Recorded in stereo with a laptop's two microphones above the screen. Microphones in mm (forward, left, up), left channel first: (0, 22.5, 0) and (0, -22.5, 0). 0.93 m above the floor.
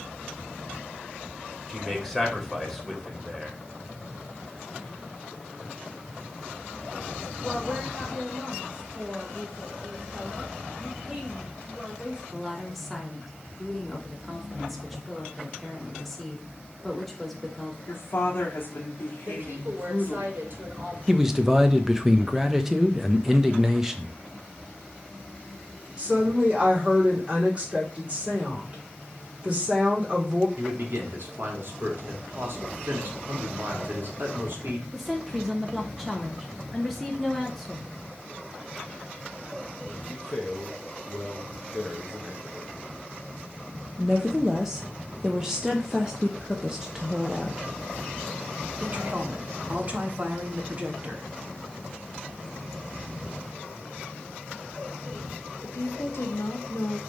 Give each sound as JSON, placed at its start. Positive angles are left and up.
{"t": 1.7, "sound": "a man speaking", "side_deg": -5, "distance_m": 2.5}
{"t": 7.4, "sound": "a woman speaking", "side_deg": -20, "distance_m": 1.4}
{"t": 12.3, "sound": "a woman speaking", "side_deg": 0, "distance_m": 2.5}
{"t": 17.9, "sound": "a woman speaking", "side_deg": 60, "distance_m": 1.6}
{"t": 19.2, "sound": "a woman speaking", "side_deg": -50, "distance_m": 3.0}
{"t": 21.1, "sound": "a man speaking", "side_deg": -10, "distance_m": 0.6}
{"t": 26.0, "sound": "a woman speaking", "side_deg": -35, "distance_m": 2.5}
{"t": 30.6, "sound": "a man speaking", "side_deg": -55, "distance_m": 2.5}
{"t": 34.9, "sound": "a woman speaking", "side_deg": -5, "distance_m": 1.1}
{"t": 40.0, "sound": "a man speaking", "side_deg": 25, "distance_m": 0.9}
{"t": 44.0, "sound": "a woman speaking", "side_deg": -15, "distance_m": 0.9}
{"t": 48.8, "sound": "a woman speaking", "side_deg": -35, "distance_m": 1.7}
{"t": 55.6, "sound": "a woman speaking", "side_deg": 70, "distance_m": 1.3}